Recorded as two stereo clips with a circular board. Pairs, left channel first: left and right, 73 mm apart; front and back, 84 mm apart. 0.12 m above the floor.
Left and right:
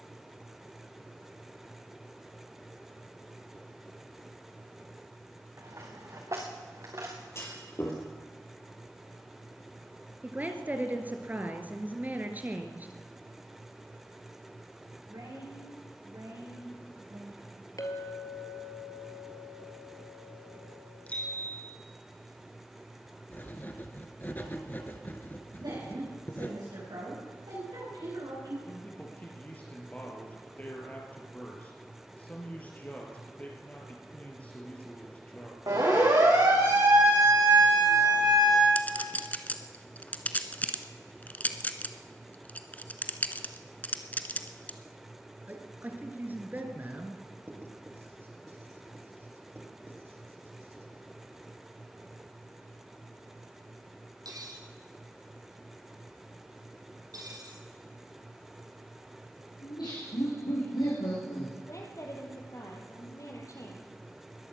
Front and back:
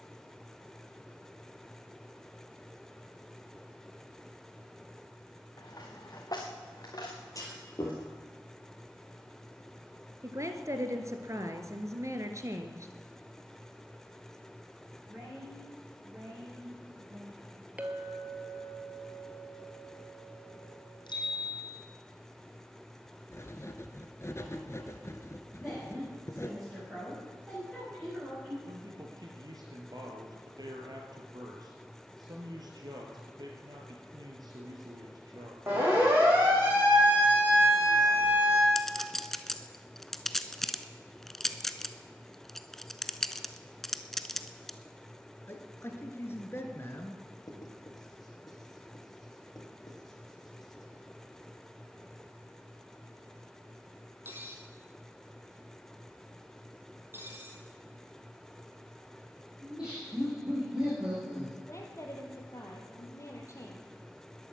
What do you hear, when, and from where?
5.6 s a dropped coin: 45° right, 3.5 m
7.3 s a clunk: 40° left, 4 m
10.2 s a woman speaking: 145° right, 1.7 m
15.0 s a woman speaking: 105° right, 9.5 m
17.8 s a clink: 110° left, 1.5 m
21.1 s a bicycle bell: 20° left, 3.5 m
23.3 s writing: 40° left, 1.3 m
25.5 s a woman speaking: 95° right, 8.5 m
28.7 s a man speaking: 160° left, 3 m
35.7 s a siren: 120° right, 7.5 m; by 38.6 s 110° right, 6.5 m
38.8 s a clink: 80° left, 0.8 m
45.5 s a man speaking: 40° right, 1.8 m
47.5 s writing: 35° right, 4 m
54.2 s cutlery clinking: 120° right, 3 m
59.6 s laughter: 100° left, 5.5 m
61.6 s a woman speaking: 50° left, 3.5 m